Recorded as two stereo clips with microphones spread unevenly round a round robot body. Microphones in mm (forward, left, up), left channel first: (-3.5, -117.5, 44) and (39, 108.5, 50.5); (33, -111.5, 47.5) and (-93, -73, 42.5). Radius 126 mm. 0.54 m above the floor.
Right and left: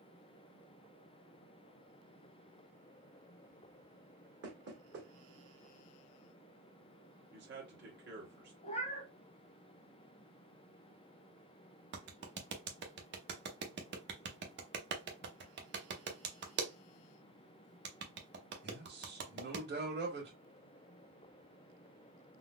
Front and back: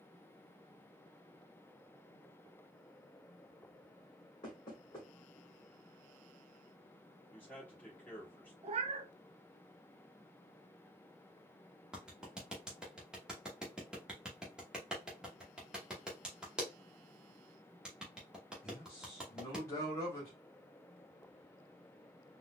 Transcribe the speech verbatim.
He's had to take care of her. Yes, no doubt of it.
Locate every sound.
4.4 s knocking: 45° left, 1.5 m
7.3 s a man speaking: 60° left, 1.4 m
8.6 s a cat meowing: 165° right, 0.6 m
11.9 s a clap: 85° left, 0.8 m
18.6 s a man speaking: 50° left, 2.0 m